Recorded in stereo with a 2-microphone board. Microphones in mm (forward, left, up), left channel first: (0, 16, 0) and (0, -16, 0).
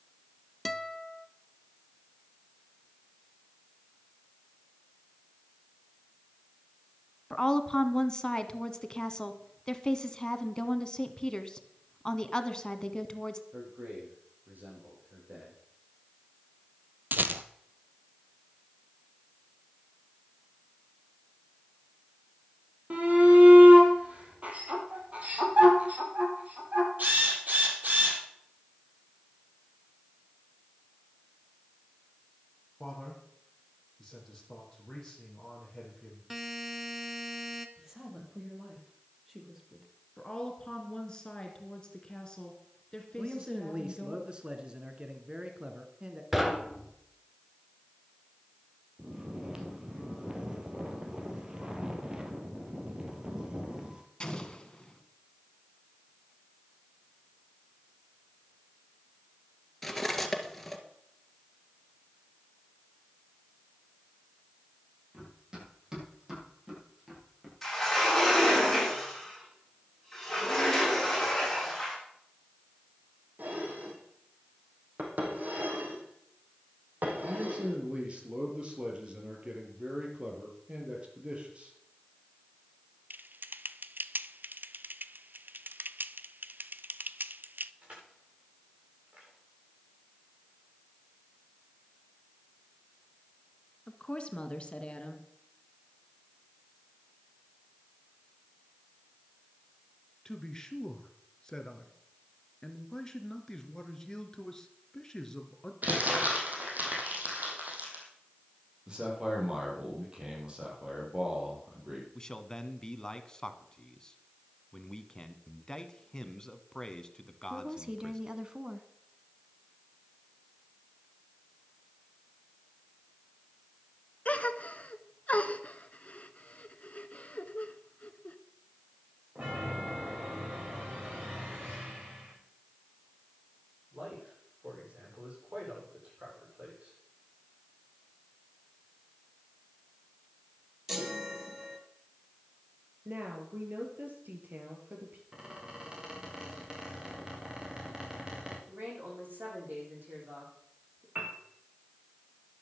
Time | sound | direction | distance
0.7 | a guitar | 5° left (ahead or behind) | 0.7 m
7.3 | a woman speaking | 25° left (ahead or behind) | 1.1 m
13.5 | a man speaking | 65° right (ahead or behind) | 8 m
17.1 | a rattle | 80° right | 0.9 m
22.9 | a shout | 45° right (ahead or behind) | 4.5 m
27.0 | a drill | 55° right (ahead or behind) | 5 m
32.8 | a man speaking | 10° left (ahead or behind) | 6.5 m
36.3 | a buzzer | 10° right (ahead or behind) | 1.4 m
37.8 | a woman speaking | 10° right (ahead or behind) | 4 m
40.2 | a woman speaking | 25° left (ahead or behind) | 2.5 m
43.2 | a man speaking | 30° right (ahead or behind) | 1.7 m
46.3 | knocking | 5° right (ahead or behind) | 1.7 m
49.0 | snoring | 25° right (ahead or behind) | 2 m
54.2 | an explosion | 25° left (ahead or behind) | 1.7 m
59.8 | cutlery clinking | 5° left (ahead or behind) | 1.9 m
65.1 | running footsteps | 25° right (ahead or behind) | 9.5 m
67.6 | a sliding door | 5° left (ahead or behind) | 7 m
73.4 | dishes clattering | 65° right (ahead or behind) | 4 m
77.2 | a man speaking | 35° right (ahead or behind) | 4 m
83.1 | typing on a keyboard | 80° right | 0.5 m
87.8 | crushing | 45° right (ahead or behind) | 9.5 m
93.9 | a woman speaking | 35° left (ahead or behind) | 1.7 m
100.2 | a man speaking | 20° left (ahead or behind) | 1.9 m
105.8 | crumpling | 60° right (ahead or behind) | 4 m
108.9 | a man speaking | 30° right (ahead or behind) | 5 m
112.2 | a man speaking | 20° left (ahead or behind) | 1.2 m
117.5 | a woman speaking | 25° right (ahead or behind) | 1.3 m
124.2 | a gasp | 50° left (ahead or behind) | 1.0 m
129.3 | a chime | 50° right (ahead or behind) | 4.5 m
133.9 | a man speaking | 45° right (ahead or behind) | 9.5 m
140.9 | a chime | 15° right (ahead or behind) | 2.5 m
143.1 | a woman speaking | 70° right (ahead or behind) | 4 m
145.3 | a squeak | 25° right (ahead or behind) | 4 m
148.7 | a woman speaking | 80° right | 9.5 m
151.2 | a piano | 55° right (ahead or behind) | 4.5 m